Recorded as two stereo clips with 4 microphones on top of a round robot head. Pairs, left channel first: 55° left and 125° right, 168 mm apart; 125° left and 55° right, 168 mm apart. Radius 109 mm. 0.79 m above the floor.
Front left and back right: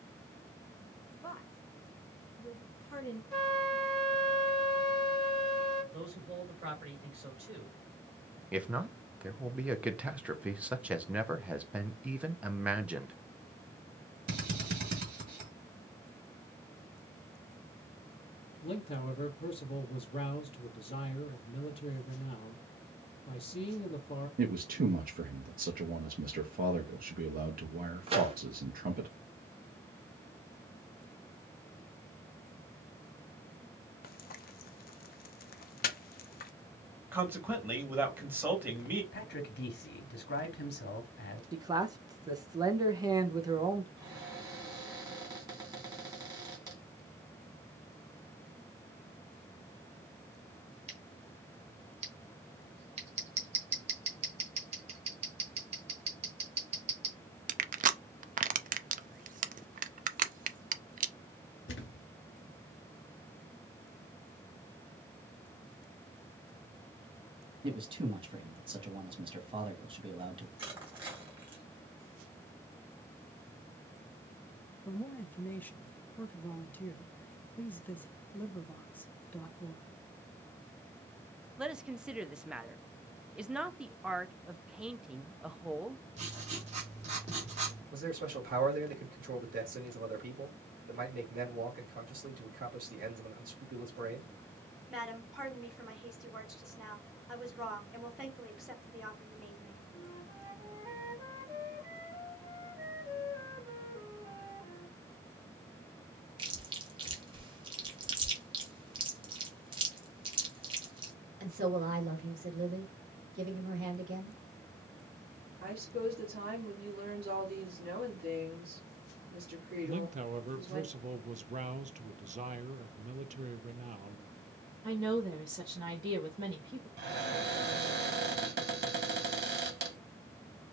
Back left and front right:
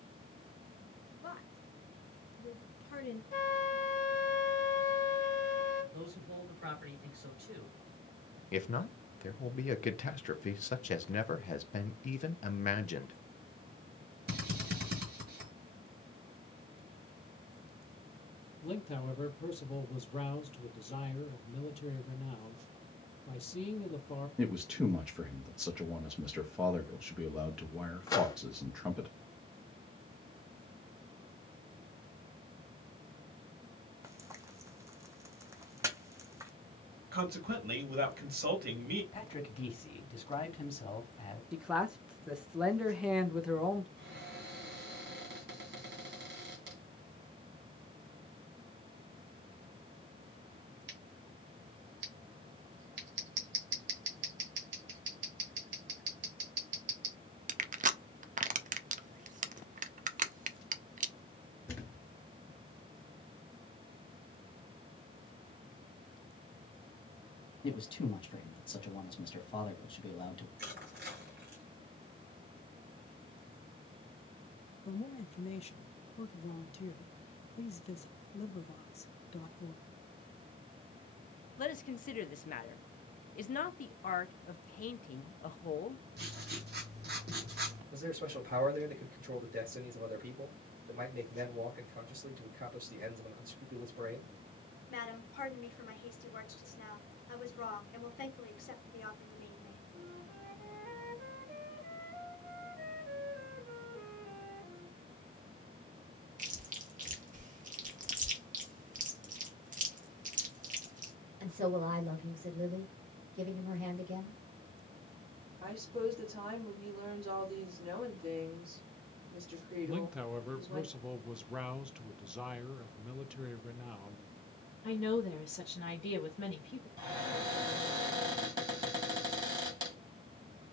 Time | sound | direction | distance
1.2 | a woman speaking | 125° left | 0.8 m
3.3 | a flute | 140° left | 1.2 m
5.9 | a man speaking | 75° right | 3 m
8.5 | a man speaking | 155° left | 0.8 m
14.3 | a drill | 90° right | 2.0 m
18.6 | a man speaking | 95° left | 1.3 m
24.4 | a man speaking | 140° right | 0.9 m
28.1 | a microwave | 170° right | 1.1 m
34.0 | frying | 20° left | 0.6 m
37.1 | a man speaking | 50° right | 1.6 m
39.1 | a man speaking | 70° left | 1.6 m
41.5 | a man speaking | 130° right | 1.0 m
44.0 | a cupboard door | 60° right | 2 m
50.9 | scissors | 70° right | 1.2 m
57.5 | crushing | 90° right | 0.5 m
61.7 | a thud | 50° left | 1.2 m
67.6 | a man speaking | straight behind | 1.6 m
70.6 | crushing | 70° right | 3 m
74.8 | a man speaking | 125° left | 0.9 m
81.6 | a man speaking | 150° left | 0.6 m
86.2 | writing | 75° right | 1.7 m
87.9 | a man speaking | 90° right | 2.5 m
94.9 | a woman speaking | 150° left | 1.6 m
99.9 | a flute | 65° right | 1.9 m
106.4 | chewing | 75° right | 1.4 m
111.4 | a woman speaking | 90° right | 2 m
115.6 | a woman speaking | 110° right | 3 m
119.8 | a man speaking | 135° right | 0.8 m
124.8 | a woman speaking | 165° left | 1.4 m
127.0 | a cupboard door | 115° right | 2 m